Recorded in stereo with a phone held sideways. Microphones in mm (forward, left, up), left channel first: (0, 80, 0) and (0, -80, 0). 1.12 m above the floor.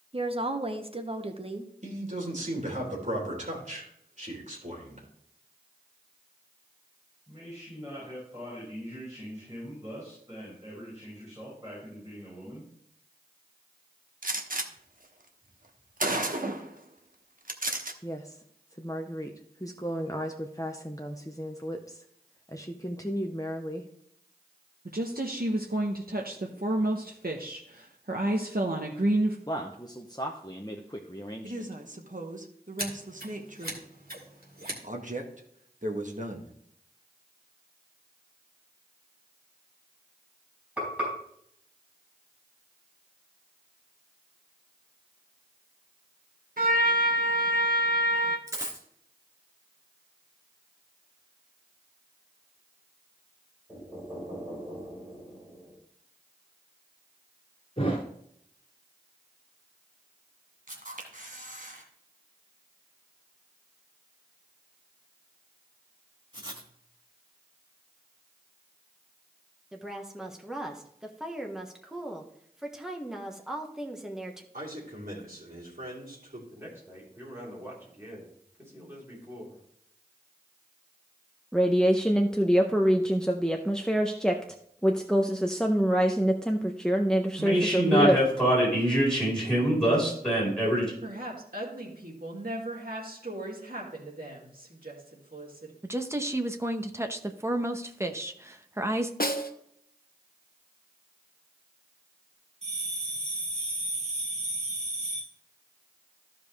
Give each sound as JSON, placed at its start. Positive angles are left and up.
{"t": 0.1, "sound": "a woman speaking", "side_deg": -35, "distance_m": 0.9}
{"t": 1.8, "sound": "a man speaking", "side_deg": -50, "distance_m": 3.5}
{"t": 7.3, "sound": "a man speaking", "side_deg": -20, "distance_m": 5.5}
{"t": 14.2, "sound": "a gunshot", "side_deg": -60, "distance_m": 0.9}
{"t": 18.0, "sound": "a woman speaking", "side_deg": 20, "distance_m": 0.7}
{"t": 24.9, "sound": "a woman speaking", "side_deg": -70, "distance_m": 0.9}
{"t": 29.5, "sound": "a man speaking", "side_deg": 25, "distance_m": 0.7}
{"t": 31.4, "sound": "a woman speaking", "side_deg": -55, "distance_m": 1.2}
{"t": 32.8, "sound": "scissors", "side_deg": -70, "distance_m": 1.9}
{"t": 34.8, "sound": "a man speaking", "side_deg": -55, "distance_m": 1.4}
{"t": 40.8, "sound": "frying", "side_deg": -10, "distance_m": 5.0}
{"t": 46.6, "sound": "a trumpet", "side_deg": -65, "distance_m": 1.1}
{"t": 48.5, "sound": "a dropped coin", "side_deg": -20, "distance_m": 2.5}
{"t": 53.7, "sound": "knocking", "side_deg": -15, "distance_m": 5.0}
{"t": 57.8, "sound": "a thud", "side_deg": 35, "distance_m": 2.0}
{"t": 60.7, "sound": "a camera shutter", "side_deg": -60, "distance_m": 1.9}
{"t": 66.3, "sound": "writing", "side_deg": -30, "distance_m": 1.6}
{"t": 69.7, "sound": "a woman speaking", "side_deg": -5, "distance_m": 1.1}
{"t": 74.5, "sound": "a man speaking", "side_deg": -70, "distance_m": 3.0}
{"t": 76.5, "sound": "a man speaking", "side_deg": -15, "distance_m": 3.5}
{"t": 81.5, "sound": "a woman speaking", "side_deg": 5, "distance_m": 0.5}
{"t": 87.4, "sound": "a man speaking", "side_deg": 5, "distance_m": 4.5}
{"t": 91.0, "sound": "a woman speaking", "side_deg": -70, "distance_m": 2.5}
{"t": 95.8, "sound": "a woman speaking", "side_deg": -15, "distance_m": 0.8}
{"t": 99.2, "sound": "a snare drum", "side_deg": 70, "distance_m": 0.8}
{"t": 102.6, "sound": "a bell", "side_deg": -40, "distance_m": 4.5}